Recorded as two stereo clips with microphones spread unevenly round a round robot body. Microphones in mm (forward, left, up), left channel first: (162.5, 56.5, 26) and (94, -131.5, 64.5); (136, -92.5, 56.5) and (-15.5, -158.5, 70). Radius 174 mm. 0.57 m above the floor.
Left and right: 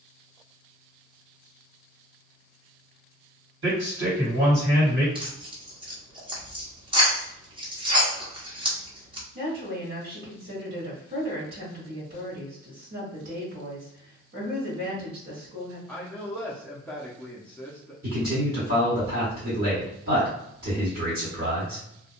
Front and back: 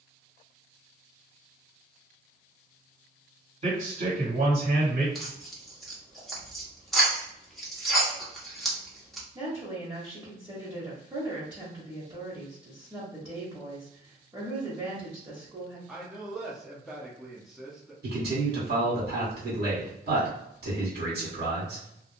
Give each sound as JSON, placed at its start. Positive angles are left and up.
{"t": 3.6, "sound": "a man speaking", "azimuth_deg": -125, "distance_m": 1.8}
{"t": 5.2, "sound": "tearing paper", "azimuth_deg": -55, "distance_m": 1.3}
{"t": 9.3, "sound": "a woman speaking", "azimuth_deg": -85, "distance_m": 1.6}
{"t": 15.9, "sound": "a man speaking", "azimuth_deg": 105, "distance_m": 0.6}
{"t": 18.0, "sound": "a man speaking", "azimuth_deg": -170, "distance_m": 1.9}